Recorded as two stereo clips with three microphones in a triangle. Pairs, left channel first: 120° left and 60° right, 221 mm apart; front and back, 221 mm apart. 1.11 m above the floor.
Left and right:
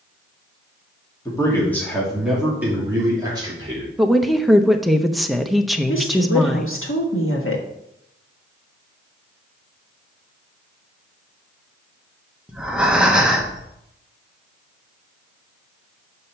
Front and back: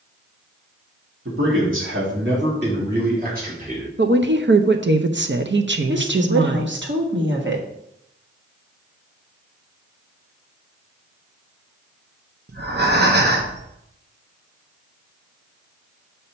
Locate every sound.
1.2 s a man speaking: 165° right, 2.5 m; by 3.9 s 125° right, 3 m
4.0 s a woman speaking: 150° right, 0.6 m
5.9 s a woman speaking: 145° left, 1.4 m
12.5 s breathing: 145° right, 1.0 m